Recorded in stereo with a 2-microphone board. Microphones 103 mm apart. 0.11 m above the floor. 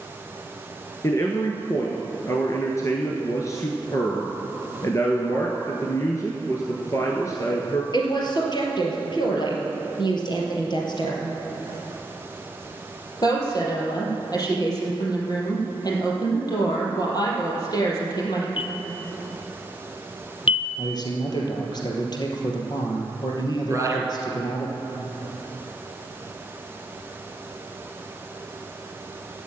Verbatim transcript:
In every point, our entertainment was superb, and I remarked that the music was the finest I had heard. It was subjective, purely, mused Anthony Dexter. Go, said Ella, as she hastened from the room and opened the door while I go upstairs and take my... I see other dogs that would take for the pond or any other right. place to get out of.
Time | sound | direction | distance
1.0 | a man speaking | 35° left (ahead or behind) | 1.4 m
7.9 | a woman speaking | 50° left (ahead or behind) | 3 m
13.2 | a woman speaking | 45° left (ahead or behind) | 3.5 m
18.6 | a bell | 70° left (ahead or behind) | 0.8 m
20.8 | a man speaking | 45° left (ahead or behind) | 2.5 m
23.7 | a man speaking | 30° right (ahead or behind) | 2.5 m